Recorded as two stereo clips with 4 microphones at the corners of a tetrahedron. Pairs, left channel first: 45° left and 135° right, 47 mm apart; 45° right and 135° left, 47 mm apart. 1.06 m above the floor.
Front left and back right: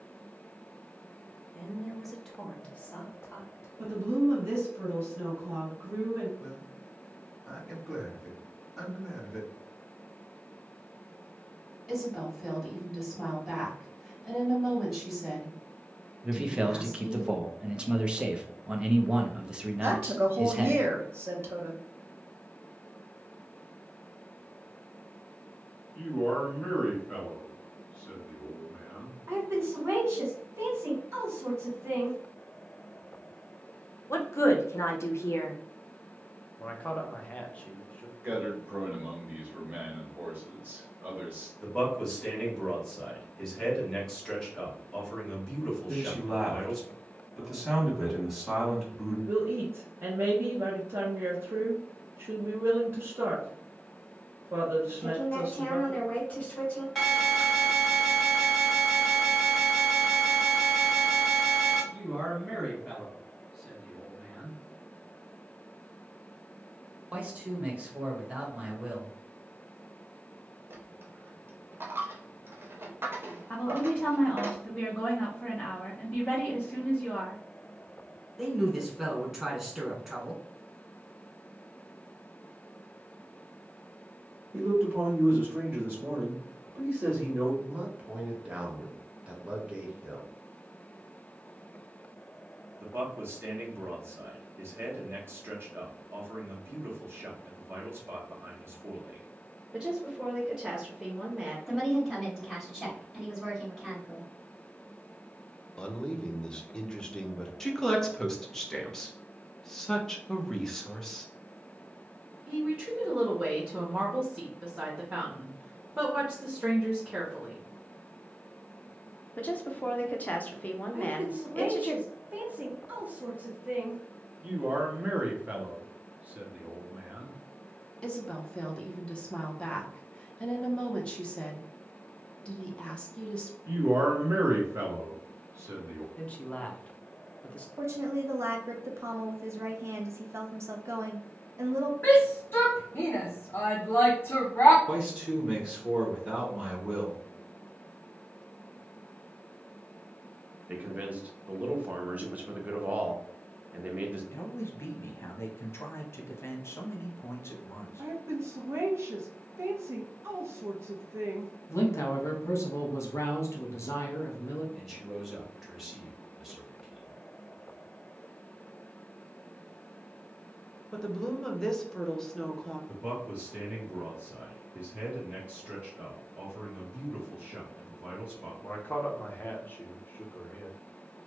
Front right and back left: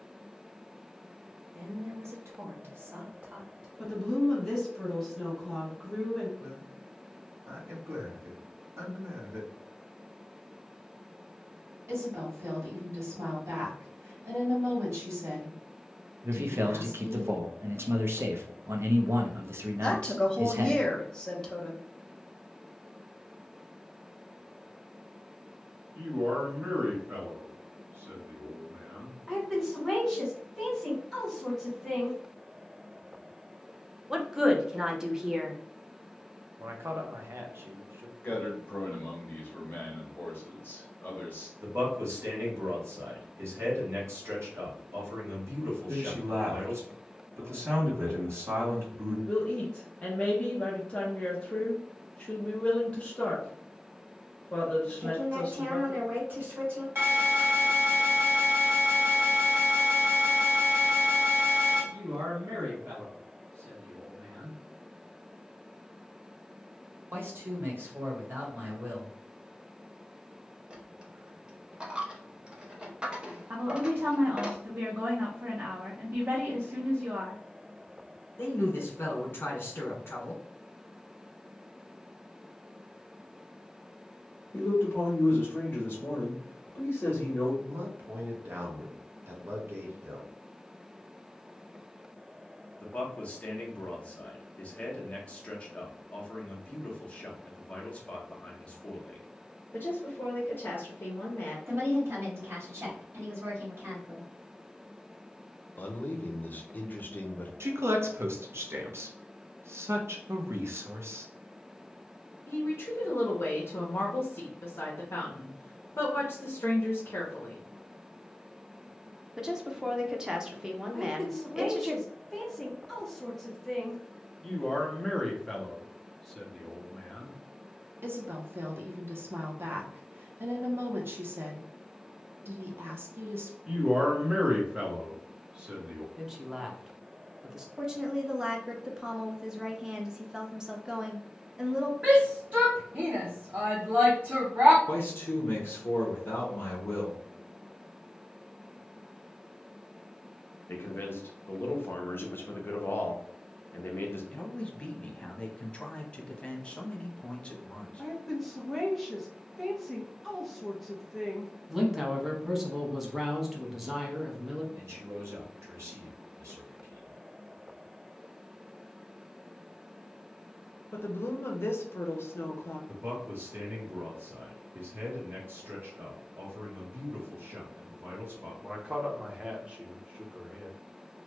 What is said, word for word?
Then there was a torrent of soft cotton. But the bloom of this brittle snow cloud grew and... Well, I am glad of it. I'm glad of it. Isabel failed even to smile back, and in a moment she said, "But if he fails to keep me? the foal and its mother safe on any one of the three nights, that took a whole head... year," said Toto. "You are a merry fellow," said the old man. "I've been so anxious, fancying all sorts of things. What good can I do here?" When I caught up my hat, she shook. Scattered prone among these were men and horses. Others... The buck was standing broadside, his head and neck stretched up, offering a beautiful then shout. She laughed, but the sound of it in the silent brood... "We'll eat, and maybe by the time we are through, she'll be willing to start." Father just left us that town on their way to Switzerland. "You are a merry fellow," said the old man. "Twice two makes four without my will. I will only tell my aunt that we are going out for an hour, and be ready as soon as you are." They knew this fellow would try to stir up trouble. "He looked upon you as a stranger this morning, but he says he knows..." Blood pointed downward at Ludgate Hill. The buck was standing broadside, his head and neck stretched up, offering a beautiful shock at the vital spot behind his foreleg. But just before the catastrophe, one man... Somebody had come in to cash a check, and he was working mechanically. On leaving this interesting but... She collects postage stamps. Such a resource. He retreated a little way to a marble seat beside the fountain, but watched the strangers carefully. But just before the catastrophe, one man... I've been so anxious, fancying all sorts of things. "You are a merry fellow," said the old man. Isabel failed even to smile back, and in a moment she said, "Did he ask you to..." "You are a merry fellow," said the old man. Then she laughed. But the... Fortunately, the lad gripped the pommel with his right hand as he felt himself going, and little... "Mister Penis, I'd like to rock..." "Twice two makes four without my will." They convinced the little farmers it was for the good of all, and they made this... It always beat me how they contrived to defend so many points at once. "I've been so anxious, fancying all sorts of things." At length, however, Percival was roused to a desire of millet, and she rose up to receive the sobriquet. But the bloom of this fertile snow cloud... The buck was standing broadside, his head and neck stretched up, offering a beautiful shock at the vital spot. When I caught up my hat, she shook her head.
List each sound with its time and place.
1.5 s a woman speaking: 150° left, 1.2 m; by 3.7 s 75° left, 1.3 m
3.8 s a woman speaking: 130° right, 1.8 m
6.4 s a man speaking: 135° left, 1.2 m
11.9 s a woman speaking: 135° left, 1.6 m
16.2 s a man speaking: 155° left, 0.6 m
19.8 s a woman speaking: 115° right, 0.7 m
25.9 s a man speaking: 110° left, 1.5 m
29.3 s a woman speaking: 135° right, 1.6 m
34.1 s a woman speaking: 60° left, 0.6 m
36.6 s a man speaking: 110° left, 0.6 m
38.2 s a man speaking: 85° right, 1.2 m
41.6 s a man speaking: 120° left, 1.4 m
45.9 s a man speaking: 135° left, 1.8 m
49.3 s a woman speaking: 110° right, 0.7 m
55.0 s a woman speaking: 100° left, 1.3 m
57.0 s an alarm: 135° left, 1.4 m
61.9 s a man speaking: 135° left, 1.9 m
67.1 s a man speaking: 170° left, 1.1 m
70.7 s a dropped coin: 155° right, 0.6 m
73.5 s a woman speaking: 105° left, 0.7 m
78.4 s a man speaking: 60° right, 1.4 m
84.5 s a man speaking: 85° right, 1.2 m
87.6 s a man speaking: 160° left, 1.0 m
92.8 s a man speaking: 105° right, 1.0 m
99.7 s a woman speaking: 60° right, 0.8 m
101.7 s a woman speaking: 145° left, 1.5 m
105.8 s a man speaking: 20° right, 0.6 m
107.6 s a man speaking: 125° left, 0.7 m
112.5 s a woman speaking: 70° right, 0.8 m
119.4 s a woman speaking: 70° left, 0.6 m
120.9 s a woman speaking: 125° right, 0.8 m
124.4 s a man speaking: 125° right, 0.6 m
128.0 s a woman speaking: 110° left, 0.7 m
133.7 s a man speaking: 150° right, 0.8 m
136.2 s a man speaking: 65° left, 0.6 m
137.8 s a woman speaking: 145° right, 0.7 m
142.0 s a shout: 90° left, 0.7 m
144.9 s a man speaking: 70° right, 0.8 m
150.7 s a man speaking: 80° right, 0.7 m
154.3 s a man speaking: 20° left, 0.6 m
158.0 s a woman speaking: 130° right, 0.8 m
161.7 s a man speaking: 55° left, 0.9 m
164.7 s a man speaking: 135° left, 1.4 m
170.9 s a woman speaking: 35° right, 0.6 m
172.9 s a man speaking: 165° left, 0.9 m
178.6 s a man speaking: 80° left, 0.7 m